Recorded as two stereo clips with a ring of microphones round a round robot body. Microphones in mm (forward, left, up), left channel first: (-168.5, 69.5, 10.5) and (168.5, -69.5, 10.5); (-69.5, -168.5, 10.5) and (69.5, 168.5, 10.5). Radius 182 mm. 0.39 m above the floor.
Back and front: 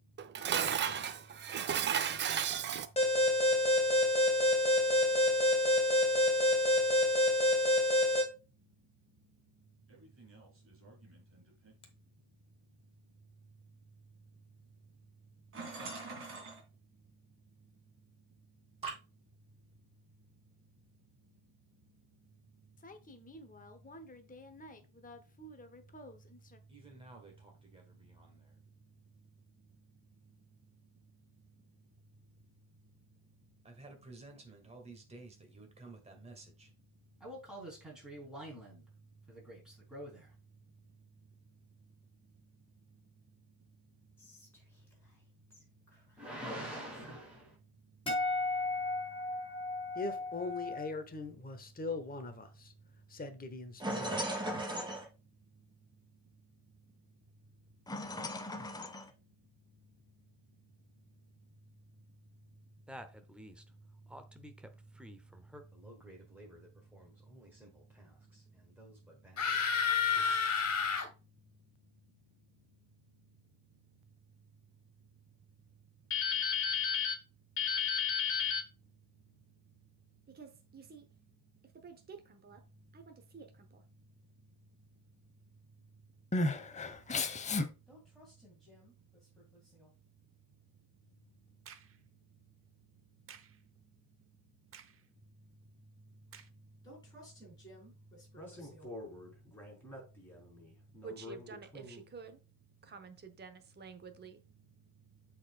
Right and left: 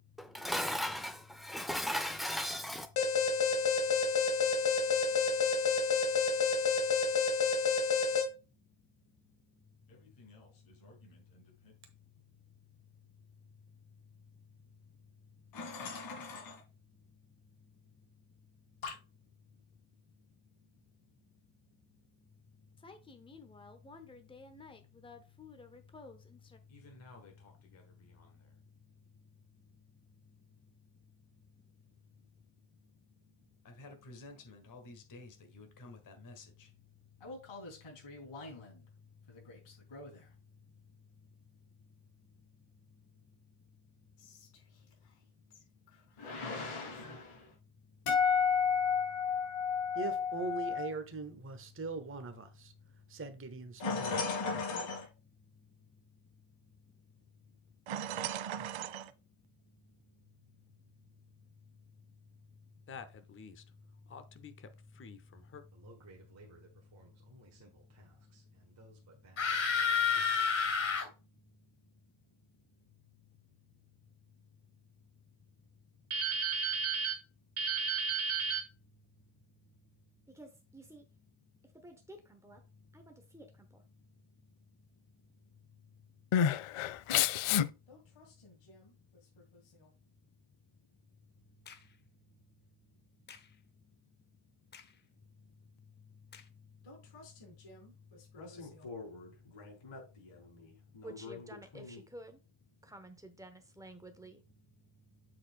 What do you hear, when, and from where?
0.2 s dishes clattering: 20° right, 0.5 m
3.0 s an alarm: 130° right, 2 m
9.9 s a man speaking: 80° right, 4.5 m
11.8 s a finger snap: 85° left, 1.4 m
15.5 s a rattle: 80° right, 2.5 m
18.8 s dripping: 95° right, 5 m
22.8 s a woman speaking: 170° right, 1.0 m
26.7 s a man speaking: 90° right, 1.6 m
33.6 s a man speaking: 90° right, 1.9 m
37.2 s a man speaking: 110° right, 4.5 m
44.2 s whispering: 120° right, 5 m
46.2 s a whoosh: 110° right, 4 m
48.1 s a guitar: 125° right, 3.5 m
50.0 s a man speaking: 105° left, 1.0 m
53.8 s a rattle: 100° right, 4.5 m
57.9 s a rattle: 75° left, 0.6 m
62.9 s a man speaking: 110° right, 0.8 m
65.7 s a man speaking: 60° left, 1.6 m
69.4 s a scream: 155° right, 2.5 m
76.1 s dripping: 110° left, 1.4 m
80.3 s a woman speaking: 5° right, 0.9 m
86.3 s crying: 130° right, 0.5 m
87.9 s a woman speaking: 115° right, 2.5 m
91.7 s a crack: 60° right, 0.8 m
96.8 s a woman speaking: 125° right, 4 m
98.4 s a man speaking: 120° right, 4.5 m
101.0 s a woman speaking: 5° right, 0.8 m